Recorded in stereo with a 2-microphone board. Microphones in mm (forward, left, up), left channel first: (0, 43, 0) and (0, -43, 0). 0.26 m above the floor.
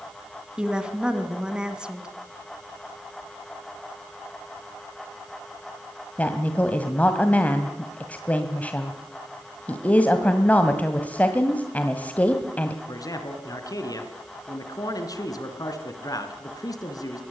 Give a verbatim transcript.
He left none of them unanswered. "That Nico is not a man," exclaimed Michel. "He is a chronometer with seconds, an escape, and..." For example, in Arcadia, when the corn and cheese were parched with drought, the priest of Zeus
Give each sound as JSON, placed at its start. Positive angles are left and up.
{"t": 0.6, "sound": "a woman speaking", "side_deg": -10, "distance_m": 2.5}
{"t": 6.2, "sound": "a woman speaking", "side_deg": 15, "distance_m": 1.8}
{"t": 12.9, "sound": "a man speaking", "side_deg": 45, "distance_m": 3.5}